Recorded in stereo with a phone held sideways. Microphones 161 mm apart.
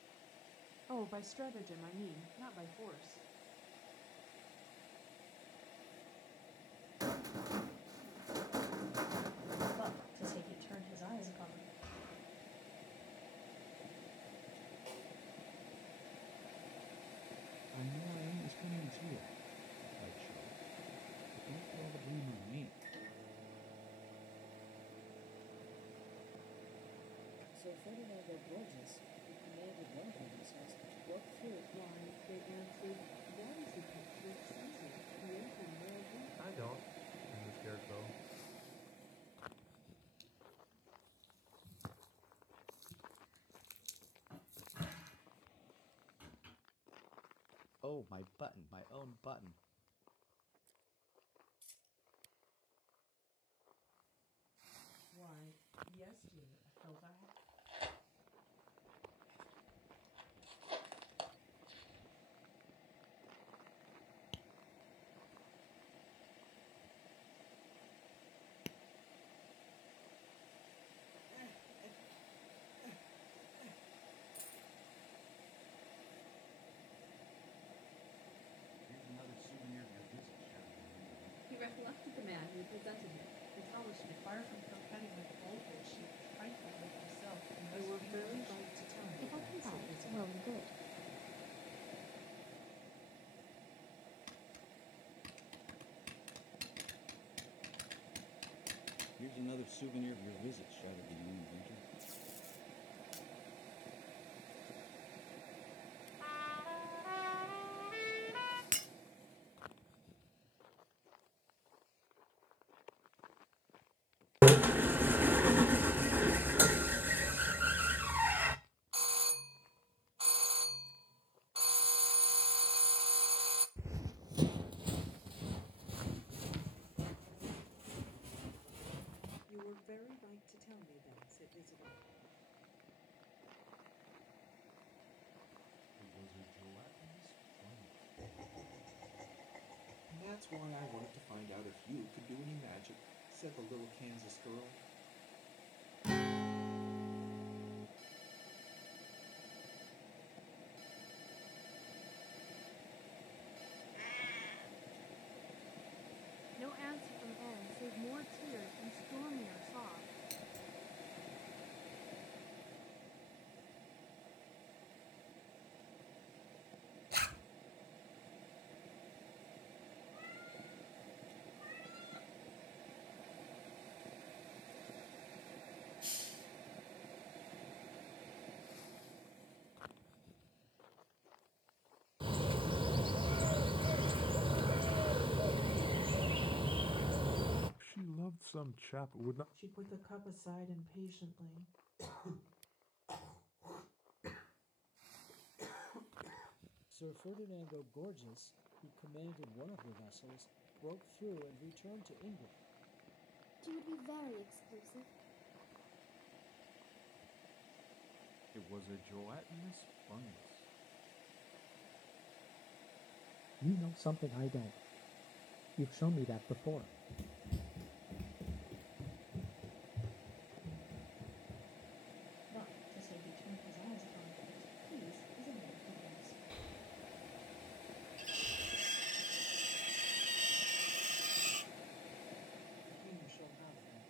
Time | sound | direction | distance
0.9 | a woman speaking | 30° right (ahead or behind) | 1.4 m
7.0 | a rattle | 25° right (ahead or behind) | 0.5 m
9.8 | a woman speaking | 15° right (ahead or behind) | 6 m
11.8 | a gunshot | 10° left (ahead or behind) | 7 m
14.9 | a snare drum | 45° right (ahead or behind) | 3.5 m
17.7 | a man speaking | 50° right (ahead or behind) | 0.8 m
22.8 | a microwave | 50° right (ahead or behind) | 3 m
27.6 | a man speaking | 55° right (ahead or behind) | 1.9 m
31.7 | a woman speaking | 45° left (ahead or behind) | 1.9 m
36.4 | a man speaking | 15° right (ahead or behind) | 3 m
40.2 | crushing | 20° right (ahead or behind) | 1.5 m
44.3 | a cupboard door | 10° right (ahead or behind) | 4 m
47.8 | a man speaking | 35° left (ahead or behind) | 0.7 m
51.6 | a dropped coin | 30° right (ahead or behind) | 4.5 m
55.1 | a woman speaking | 5° right (ahead or behind) | 6.5 m
57.4 | tearing paper | 35° right (ahead or behind) | 3 m
64.3 | tapping | 40° left (ahead or behind) | 0.6 m
71.3 | crying | 45° right (ahead or behind) | 3 m
74.3 | a dropped coin | 65° left (ahead or behind) | 1.8 m
78.9 | a man speaking | 10° left (ahead or behind) | 6 m
81.5 | a woman speaking | 70° right (ahead or behind) | 2 m
84.2 | a woman speaking | 5° left (ahead or behind) | 6.5 m
87.7 | a woman speaking | 30° right (ahead or behind) | 3 m
89.2 | a woman speaking | 30° right (ahead or behind) | 0.7 m
94.3 | tapping | 55° right (ahead or behind) | 3 m
99.2 | a man speaking | 45° left (ahead or behind) | 0.7 m
102.0 | tape being pulled | centre (ahead or behind) | 2 m
106.2 | a trumpet | 10° right (ahead or behind) | 4 m
108.7 | breaking glass | 50° right (ahead or behind) | 1.2 m
114.4 | a drill | 10° right (ahead or behind) | 1.1 m
118.9 | a doorbell | 35° right (ahead or behind) | 1.0 m
123.8 | running footsteps | 15° right (ahead or behind) | 1.0 m
129.5 | a woman speaking | 60° left (ahead or behind) | 2 m
131.8 | a piano | centre (ahead or behind) | 7 m
136.0 | a man speaking | 25° right (ahead or behind) | 4.5 m
138.2 | laughter | 5° left (ahead or behind) | 7 m
140.1 | a man speaking | 45° right (ahead or behind) | 2.5 m
146.0 | a guitar | 5° right (ahead or behind) | 0.6 m
148.0 | a ringtone | 30° left (ahead or behind) | 3.5 m
153.9 | a cat meowing | 55° left (ahead or behind) | 2.5 m
156.6 | a woman speaking | 5° right (ahead or behind) | 1.4 m
160.3 | scissors | 5° left (ahead or behind) | 5 m
167.1 | a zipper | 85° right | 2 m
170.1 | a cat meowing | 25° right (ahead or behind) | 5 m
176.0 | a hiss | 30° right (ahead or behind) | 3.5 m
182.2 | a bird | 30° right (ahead or behind) | 0.8 m
187.8 | a man speaking | 15° left (ahead or behind) | 0.6 m
189.5 | a woman speaking | 15° right (ahead or behind) | 2.5 m
192.0 | throat clearing | 15° left (ahead or behind) | 4 m
196.9 | a man speaking | 40° left (ahead or behind) | 1.0 m
203.6 | a woman speaking | 25° left (ahead or behind) | 1.8 m
208.5 | a man speaking | 10° right (ahead or behind) | 1.0 m
213.6 | a man speaking | 25° left (ahead or behind) | 0.5 m
216.7 | running footsteps | 40° left (ahead or behind) | 1.4 m
222.5 | a woman speaking | 40° left (ahead or behind) | 2 m
226.5 | breathing | 5° right (ahead or behind) | 2 m
228.2 | cutlery clinking | 50° right (ahead or behind) | 0.8 m
232.8 | a woman speaking | 65° left (ahead or behind) | 2 m